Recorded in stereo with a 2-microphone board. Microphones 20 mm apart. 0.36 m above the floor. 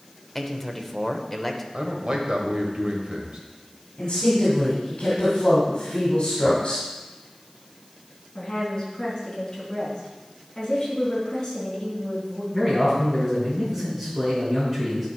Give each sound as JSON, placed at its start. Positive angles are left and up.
{"t": 0.3, "sound": "a man speaking", "side_deg": 5, "distance_m": 0.8}
{"t": 1.7, "sound": "a man speaking", "side_deg": -45, "distance_m": 1.6}
{"t": 4.0, "sound": "a woman speaking", "side_deg": 50, "distance_m": 2.0}
{"t": 8.3, "sound": "a woman speaking", "side_deg": 20, "distance_m": 3.5}
{"t": 12.5, "sound": "a man speaking", "side_deg": 0, "distance_m": 4.0}